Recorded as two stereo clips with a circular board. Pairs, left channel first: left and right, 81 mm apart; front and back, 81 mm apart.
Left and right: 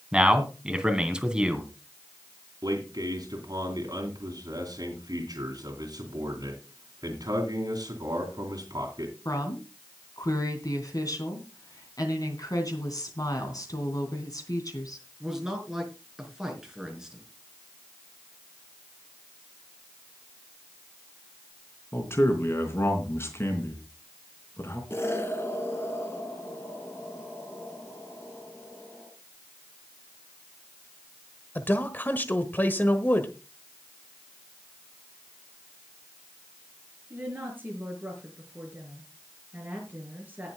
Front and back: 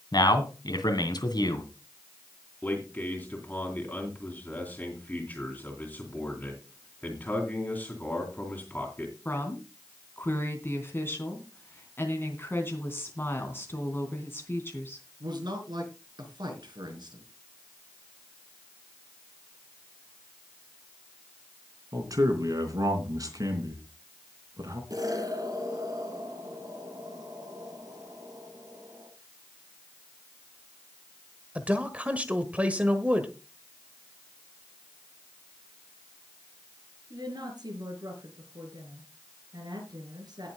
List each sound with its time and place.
0.1 s a man speaking: 10° right, 2.5 m
2.6 s a man speaking: 65° right, 3 m
9.2 s a woman speaking: 60° left, 3 m
15.2 s a man speaking: 170° right, 4.5 m
21.9 s a man speaking: 145° left, 3.5 m
24.9 s an explosion: 145° left, 2 m
31.6 s a man speaking: 125° left, 1.2 m
37.1 s a woman speaking: 155° right, 4.5 m